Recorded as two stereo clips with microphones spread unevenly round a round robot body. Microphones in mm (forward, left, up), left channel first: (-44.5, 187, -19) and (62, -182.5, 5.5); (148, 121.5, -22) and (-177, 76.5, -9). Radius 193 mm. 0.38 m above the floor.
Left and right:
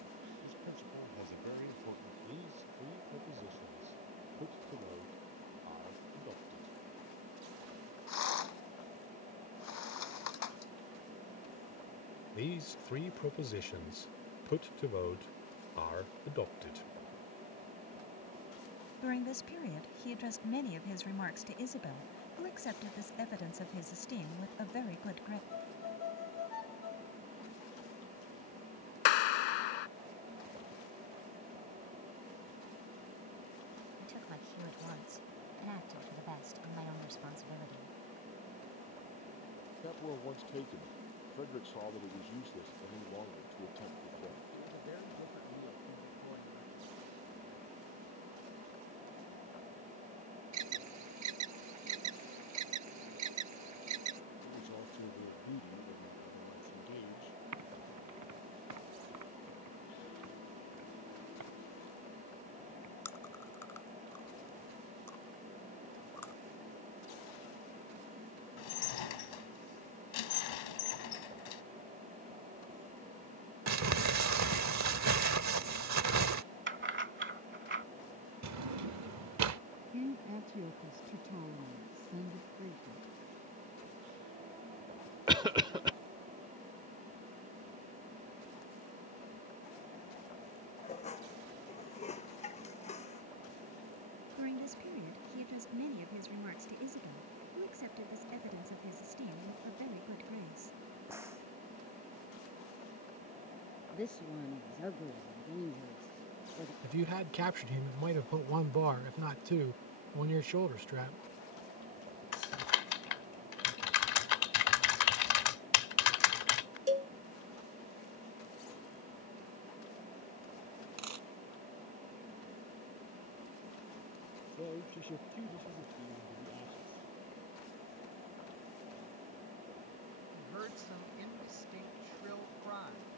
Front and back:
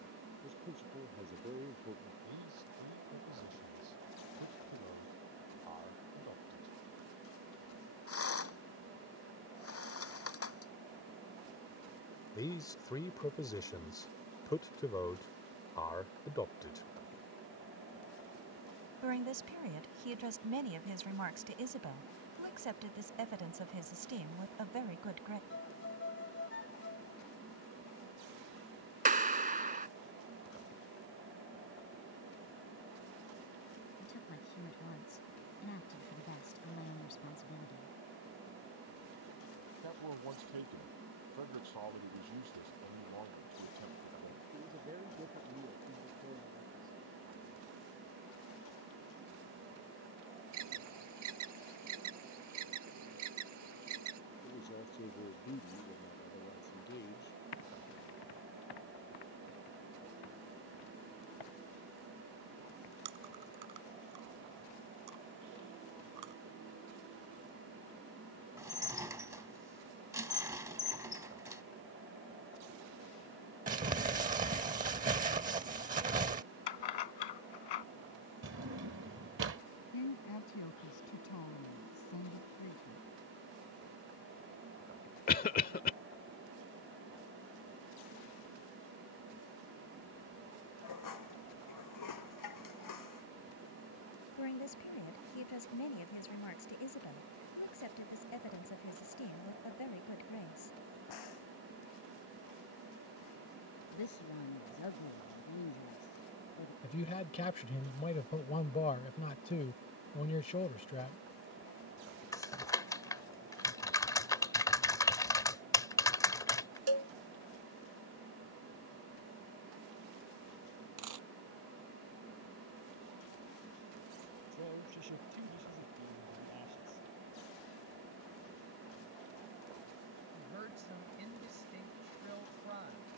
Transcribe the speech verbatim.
This principle has a very important these three prepositions put to work are adopted. These three prepositions put to vote are adopted. During this period, he addressed many of his remarks to Isabel, who accepted this evidence of his esteem with a very good grace. I took my cue at once, and acted for the best on my own responsibility. That role once taken, Frederick saw that it was useless any longer to attempt to fill it. It was a very different meal from recording records. It was also their duty, when not otherwise engaged, in Antiochus tutorium sendit agit. During this period, he addressed many of his remarks to Isabel, who accepted this evidence of his esteem with a very good grace. This one is ugly and dangerous. If you had captured him, you might have put one bar, if not two, on your shoulder strap. So she shook two dishes of tea into the ashes. We heard some indistinct, shrill cries.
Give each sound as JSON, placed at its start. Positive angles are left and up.
{"t": 0.4, "sound": "a man speaking", "azimuth_deg": -95}
{"t": 2.2, "sound": "a man speaking", "azimuth_deg": -150}
{"t": 8.1, "sound": "a rattle", "azimuth_deg": 55}
{"t": 12.3, "sound": "a man speaking", "azimuth_deg": 75}
{"t": 19.0, "sound": "a woman speaking", "azimuth_deg": 170}
{"t": 25.5, "sound": "a violin", "azimuth_deg": 65}
{"t": 29.1, "sound": "a clap", "azimuth_deg": 125}
{"t": 34.0, "sound": "a woman speaking", "azimuth_deg": -50}
{"t": 39.8, "sound": "a man speaking", "azimuth_deg": 180}
{"t": 44.5, "sound": "a man speaking", "azimuth_deg": 125}
{"t": 50.5, "sound": "an alarm", "azimuth_deg": -125}
{"t": 54.4, "sound": "a man speaking", "azimuth_deg": 65}
{"t": 57.5, "sound": "typing on a keyboard", "azimuth_deg": -30}
{"t": 63.0, "sound": "chewing", "azimuth_deg": -170}
{"t": 68.6, "sound": "dishes clattering", "azimuth_deg": 105}
{"t": 73.7, "sound": "crumpling", "azimuth_deg": -110}
{"t": 76.7, "sound": "keys jangling", "azimuth_deg": -10}
{"t": 78.4, "sound": "a drawer", "azimuth_deg": -120}
{"t": 79.9, "sound": "a woman speaking", "azimuth_deg": 0}
{"t": 85.3, "sound": "a cough", "azimuth_deg": 0}
{"t": 90.8, "sound": "dishes clattering", "azimuth_deg": 30}
{"t": 94.4, "sound": "a woman speaking", "azimuth_deg": -25}
{"t": 101.1, "sound": "a crack", "azimuth_deg": 10}
{"t": 103.9, "sound": "a woman speaking", "azimuth_deg": 20}
{"t": 106.8, "sound": "a man speaking", "azimuth_deg": -50}
{"t": 112.3, "sound": "typing on a keyboard", "azimuth_deg": 85}
{"t": 116.9, "sound": "a cowbell", "azimuth_deg": -145}
{"t": 121.0, "sound": "a dropped coin", "azimuth_deg": -125}
{"t": 124.5, "sound": "a man speaking", "azimuth_deg": -170}
{"t": 130.3, "sound": "a woman speaking", "azimuth_deg": -110}